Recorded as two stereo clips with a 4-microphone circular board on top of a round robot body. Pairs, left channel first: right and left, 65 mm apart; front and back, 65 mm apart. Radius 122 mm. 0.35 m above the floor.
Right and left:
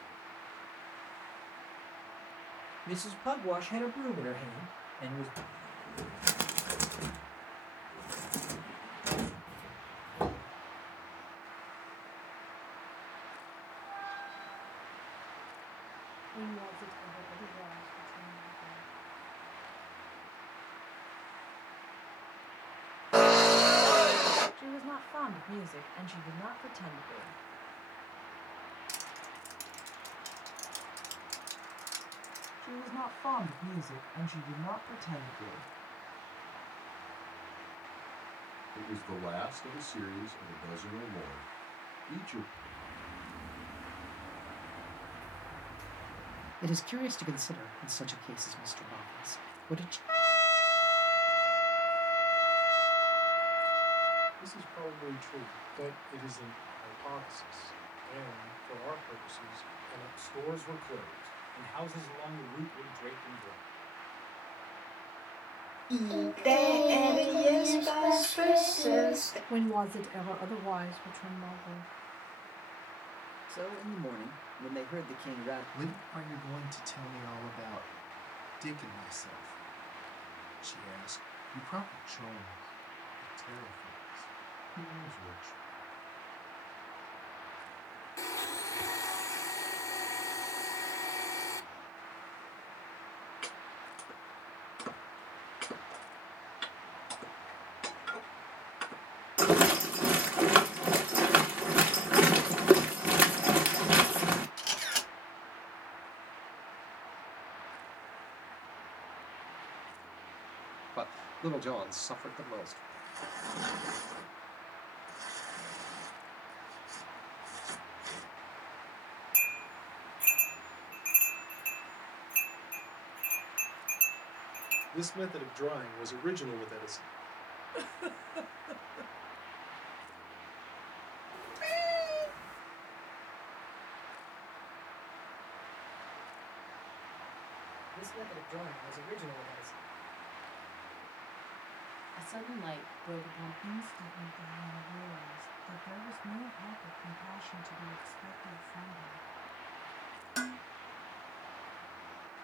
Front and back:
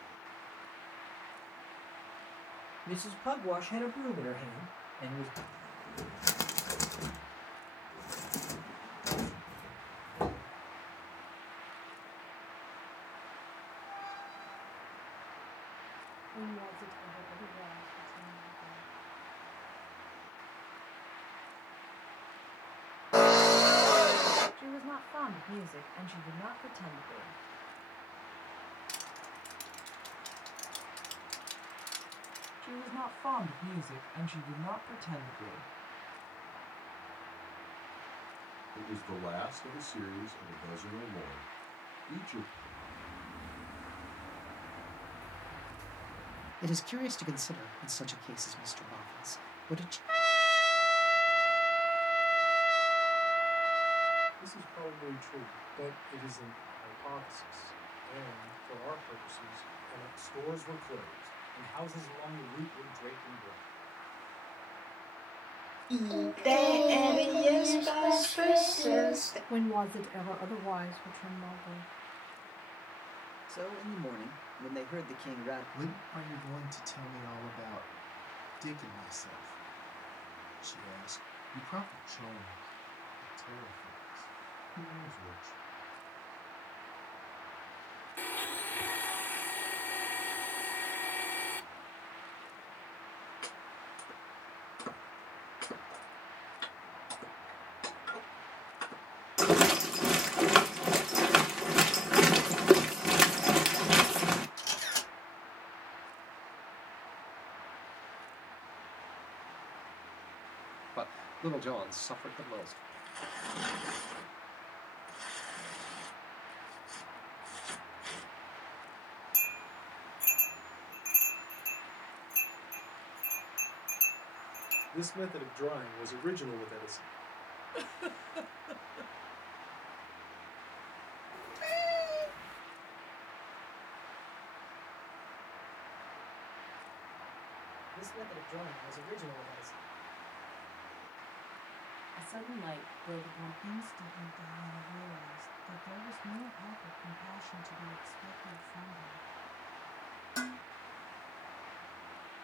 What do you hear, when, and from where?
2.9 s a man speaking: 10° right, 1.2 m; by 5.3 s 5° left, 3 m
5.4 s a cupboard door: 35° left, 0.6 m
9.5 s a doorbell: 25° left, 2.5 m
13.7 s a squeak: 20° left, 3 m
16.3 s a woman speaking: straight ahead, 2.5 m
23.1 s a drill: 10° left, 3.5 m
24.6 s a woman speaking: 165° left, 1.0 m
28.9 s crushing: 70° left, 1.5 m
32.6 s a woman speaking: 120° right, 1.2 m
38.8 s a man speaking: 40° left, 2.5 m
42.5 s footsteps: 120° left, 0.9 m; by 46.5 s 20° left, 3.5 m
46.6 s a man speaking: 80° left, 0.9 m
50.1 s a trumpet: 85° right, 0.6 m
54.4 s a man speaking: 5° left, 1.8 m
60.2 s a man speaking: 25° left, 2.5 m
65.9 s singing: 120° left, 1.5 m
69.5 s a woman speaking: 50° left, 1.1 m
73.5 s a man speaking: 65° left, 1.2 m
75.7 s a man speaking: straight ahead, 1.9 m
81.9 s a man speaking: 5° left, 3 m
88.2 s a blender: 55° right, 0.5 m
93.4 s chopping: 5° left, 3 m
99.4 s a rattle: 105° left, 1.2 m
104.6 s a camera shutter: 5° left, 1.8 m
111.0 s a man speaking: 35° left, 0.9 m
112.9 s tearing paper: 85° left, 0.7 m
119.3 s a bell: 20° left, 2.5 m
124.9 s a man speaking: 5° left, 1.3 m
127.7 s a giggle: 80° left, 0.9 m
131.3 s a cat meowing: 30° left, 3 m
137.9 s a man speaking: 30° left, 2.5 m
142.2 s a woman speaking: 165° right, 1.1 m
143.6 s a woman speaking: 15° left, 3.5 m
150.4 s dishes clattering: straight ahead, 2.5 m